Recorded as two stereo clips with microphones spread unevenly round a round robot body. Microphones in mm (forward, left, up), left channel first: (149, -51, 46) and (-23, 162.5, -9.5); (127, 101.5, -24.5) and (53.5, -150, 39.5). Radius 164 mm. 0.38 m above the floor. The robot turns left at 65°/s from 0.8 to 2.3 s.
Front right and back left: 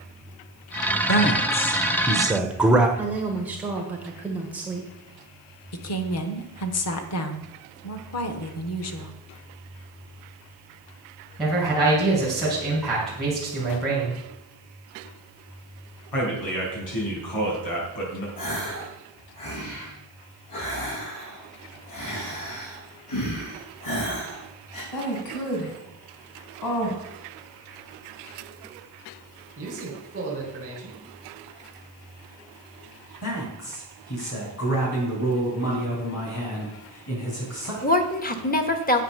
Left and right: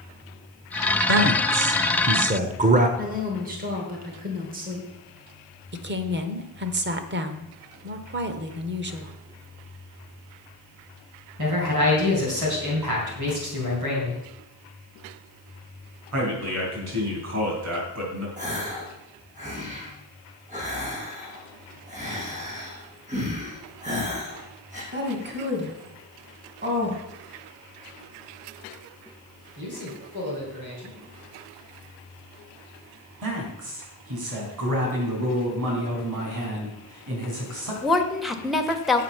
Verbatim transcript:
Thanks, he said, grab. I lay on my straw, but I could not sleep. He came in and sat down, more quietly than usual. Never had ideas of such impact raced through my brain. Privately, I continue to call it that, but no. I could. Oh. You seem full of information. Thanks, he said, grabbing the roll of money out of my hand in his excitement. Warden had never felt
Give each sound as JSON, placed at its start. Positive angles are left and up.
{"t": 1.1, "sound": "a man speaking", "azimuth_deg": -90, "distance_m": 0.9}
{"t": 3.0, "sound": "a woman speaking", "azimuth_deg": -165, "distance_m": 1.6}
{"t": 5.7, "sound": "a woman speaking", "azimuth_deg": -60, "distance_m": 1.2}
{"t": 11.4, "sound": "a man speaking", "azimuth_deg": -145, "distance_m": 4.0}
{"t": 16.1, "sound": "a man speaking", "azimuth_deg": -80, "distance_m": 5.0}
{"t": 18.4, "sound": "a gasp", "azimuth_deg": -45, "distance_m": 4.0}
{"t": 24.9, "sound": "a woman speaking", "azimuth_deg": -55, "distance_m": 3.5}
{"t": 29.6, "sound": "a man speaking", "azimuth_deg": -165, "distance_m": 3.5}
{"t": 33.2, "sound": "a man speaking", "azimuth_deg": -100, "distance_m": 4.0}
{"t": 37.8, "sound": "a woman speaking", "azimuth_deg": 5, "distance_m": 1.2}